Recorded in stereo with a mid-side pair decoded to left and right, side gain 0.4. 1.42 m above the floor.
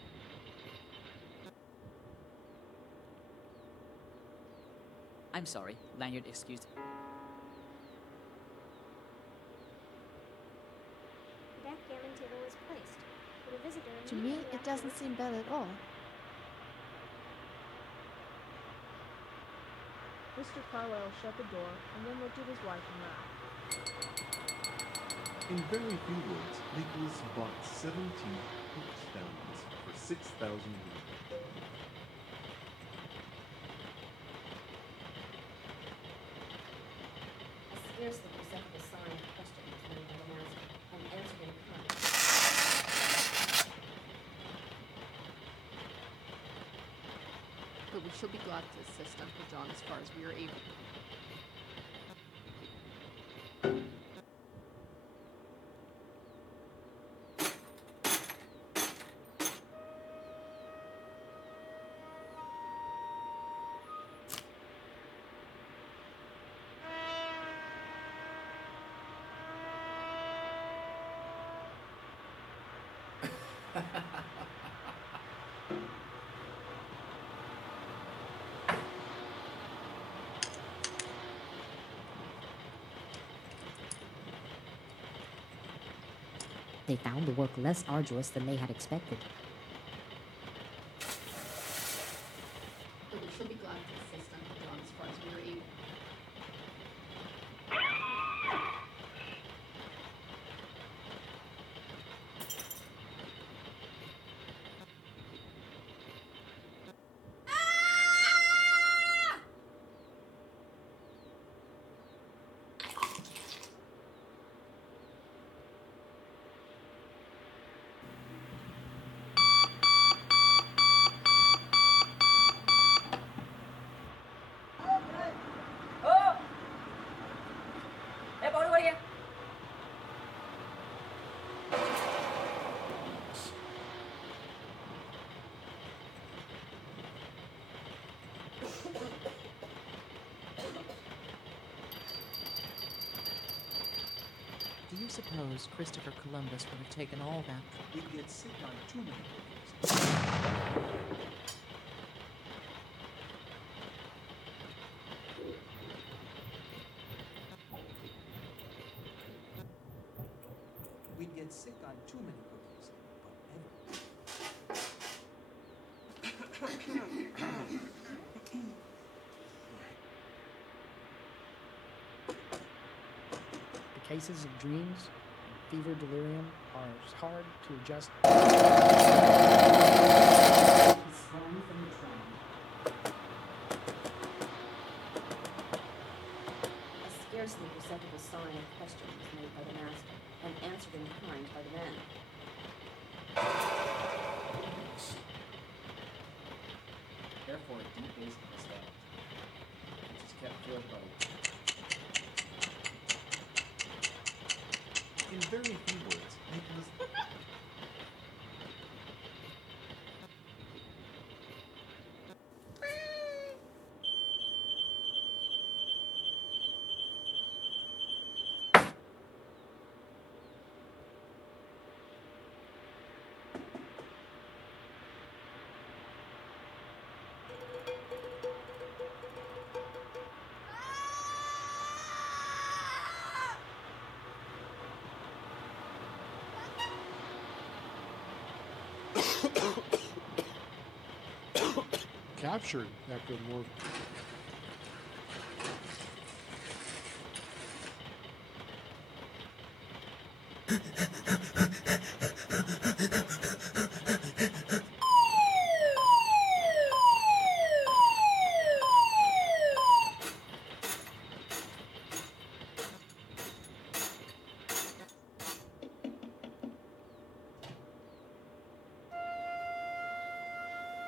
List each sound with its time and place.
5.3 s a man speaking: 35° left, 0.5 m
6.8 s a piano: 15° left, 3 m
11.6 s a woman speaking: 40° left, 1.4 m
14.1 s a woman speaking: 20° left, 1.0 m
20.4 s a woman speaking: 40° left, 0.6 m
23.7 s tapping: 5° left, 0.9 m
25.5 s a man speaking: 15° right, 1.7 m
31.3 s a cowbell: 10° left, 3.5 m
37.7 s a woman speaking: 60° right, 5 m
41.9 s tearing paper: 35° right, 0.6 m
47.9 s a woman speaking: 65° right, 0.5 m
53.6 s a piano: 60° left, 0.8 m
57.4 s a rattle: 20° right, 0.9 m
59.7 s a flute: 10° left, 2.5 m
64.3 s a crack: 35° left, 0.8 m
66.8 s a trumpet: 60° right, 7.5 m
73.2 s laughter: 70° right, 2.5 m
75.7 s a piano: 20° left, 1.8 m
78.7 s a door slam: 55° right, 8 m
80.4 s crushing: 15° left, 1.3 m
86.9 s a man speaking: 5° right, 0.5 m
91.0 s a splash: 10° right, 5 m
93.1 s a woman speaking: 65° right, 6 m
97.6 s a scream: straight ahead, 3.5 m
102.4 s a dropped coin: 40° right, 5.5 m
107.5 s a scream: 50° right, 3.5 m
112.8 s chewing: 50° right, 2.5 m
118.0 s an alarm clock: 45° left, 1.8 m
124.8 s a shout: 10° right, 3 m
131.7 s a drill: 65° right, 2 m
138.6 s a cough: 55° right, 2.5 m
141.9 s a bell: 60° right, 7.5 m
144.9 s a woman speaking: 10° left, 1.0 m
147.9 s a man speaking: straight ahead, 3.5 m
149.8 s an explosion: 15° left, 0.6 m
151.5 s cutlery clinking: 65° right, 3 m
155.1 s scissors: 50° right, 7.5 m
161.2 s a man speaking: 60° left, 1.7 m
163.9 s a squeak: 55° right, 3 m
166.1 s throat clearing: 10° right, 2 m
172.3 s knocking: 5° left, 3 m
173.9 s a man speaking: 40° left, 0.6 m
178.2 s a drill: 20° left, 0.9 m
181.0 s a man speaking: 60° right, 7 m
182.8 s knocking: 10° left, 0.8 m
187.0 s a woman speaking: 50° right, 3 m
193.4 s a drill: 45° right, 6.5 m
197.5 s a man speaking: 60° right, 3 m
201.2 s ticking: 10° right, 1.3 m
205.3 s a man speaking: 60° right, 2.5 m
207.0 s a giggle: 20° right, 1.1 m
212.5 s a cat meowing: 25° left, 1.9 m
214.0 s a fire alarm: 10° right, 5.5 m
218.7 s a door slam: straight ahead, 0.7 m
223.5 s knocking: 45° right, 6.5 m
227.5 s dishes clattering: 10° left, 2.5 m
230.7 s a shout: 15° right, 4.5 m
236.8 s a violin: 15° right, 1.6 m
239.2 s a cough: 65° left, 0.7 m
242.4 s a man speaking: 15° right, 0.8 m
243.8 s footsteps: 40° right, 5 m
250.7 s breathing: 25° left, 0.6 m
255.0 s a fire alarm: 25° right, 4.5 m
260.2 s a rattle: straight ahead, 3.5 m
265.8 s knocking: 50° left, 2 m
267.6 s a microwave: 65° right, 7.5 m
269.1 s a flute: 30° right, 1.7 m